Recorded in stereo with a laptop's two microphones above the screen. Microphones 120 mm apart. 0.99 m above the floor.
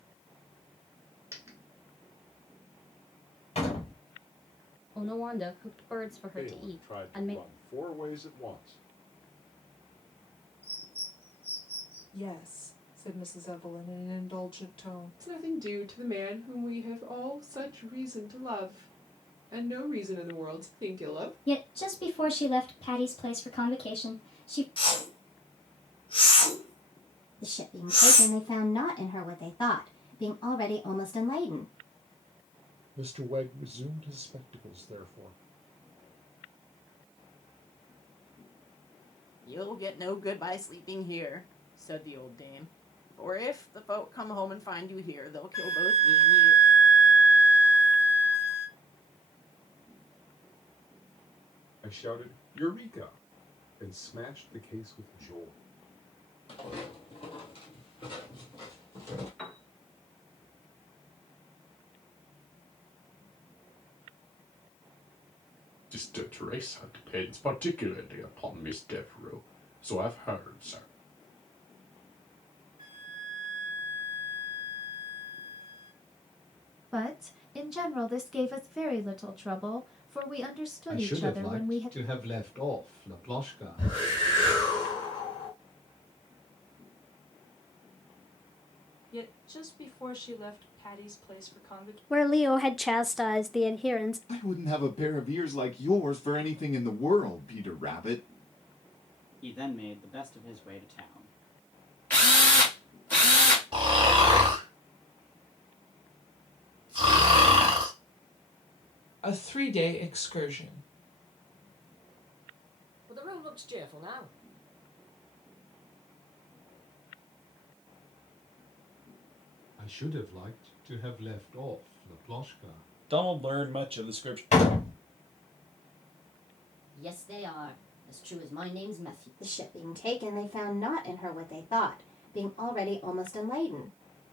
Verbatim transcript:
Onawanda cooked birds for her Galen to eat tried to and made run four ways at once. Yes, said Missus Evelyn in an indulgent tone. It's nothing due to the man whom we have all such reason to love, and no reason in the world to think ill of. Yet just before she left Patty's place for convocation, she... The ship being taken, they found not in her what they thought, being already almost enlightened. Mister Wegg resumed his spectacles, therefore. You'll get no good by sleeping here, said the old dame. For if the folk come home and find you here, they'll kill both me and you. I shouted, Eureka! And smashed the case with Joel. Sister Teresa depends particularly upon Miss Devereux, so I've heard, sir. But, in general, this gave us very little trouble, for we understood I each other when we had... to have left off La Ploshka. Yet, just before she left Patty's place for convocation, where Leo had chastised the adherents, I wouldn't have a pair of ears like yours for anything in the world, Peter Rabbit. He then made the best of his way to town. A three-day excursion. Well, the room looks cheerful now. I should have liked to have left off La Ploshka. Donald learned much of the scripture. Yes, they are. As true as my name's Matthew. The ship being taken, they found not in her what they thought, being already almost enlightened.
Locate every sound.
1.3 s a dropped coin: 25° right (ahead or behind), 1.0 m
3.5 s a door slam: 60° left (ahead or behind), 1.0 m
5.0 s a woman speaking: centre (ahead or behind), 1.0 m
6.4 s a man speaking: 45° left (ahead or behind), 1.6 m
10.6 s a bird: 50° right (ahead or behind), 1.2 m
12.1 s a woman speaking: 45° left (ahead or behind), 1.5 m
15.2 s a woman speaking: 30° right (ahead or behind), 0.9 m
21.5 s a woman speaking: 55° left (ahead or behind), 1.0 m
24.8 s a whoosh: 45° left (ahead or behind), 0.7 m
27.4 s a woman speaking: 40° left (ahead or behind), 1.3 m
33.0 s a man speaking: 55° right (ahead or behind), 0.5 m
39.5 s a man speaking: 30° left (ahead or behind), 0.7 m
45.5 s a flute: 20° left (ahead or behind), 1.4 m
51.8 s a man speaking: 30° left (ahead or behind), 1.8 m
56.5 s footsteps: 50° left (ahead or behind), 1.7 m; by 59.3 s 20° left (ahead or behind), 1.3 m
59.4 s a piano: 5° left (ahead or behind), 0.8 m
65.9 s a man speaking: 15° left (ahead or behind), 1.3 m
72.8 s a flute: 35° right (ahead or behind), 0.9 m
76.9 s a woman speaking: 5° right (ahead or behind), 1.3 m
80.9 s a man speaking: 10° left (ahead or behind), 1.4 m
83.8 s a whoosh: 40° left (ahead or behind), 1.9 m
89.1 s a woman speaking: 35° left (ahead or behind), 1.8 m
92.1 s a woman speaking: centre (ahead or behind), 0.5 m
94.3 s a man speaking: 65° left (ahead or behind), 1.6 m
99.4 s a man speaking: 5° left (ahead or behind), 1.6 m
102.1 s a drill: 15° left (ahead or behind), 1.3 m
103.7 s snoring: 45° right (ahead or behind), 1.0 m
109.2 s a woman speaking: 60° left (ahead or behind), 1.1 m
113.1 s a man speaking: 40° right (ahead or behind), 0.7 m
119.8 s a man speaking: centre (ahead or behind), 1.5 m
123.1 s a man speaking: 50° right (ahead or behind), 0.7 m
124.5 s a door slam: 75° left (ahead or behind), 1.0 m
127.0 s a woman speaking: 5° right (ahead or behind), 1.0 m
129.4 s a woman speaking: 50° left (ahead or behind), 1.6 m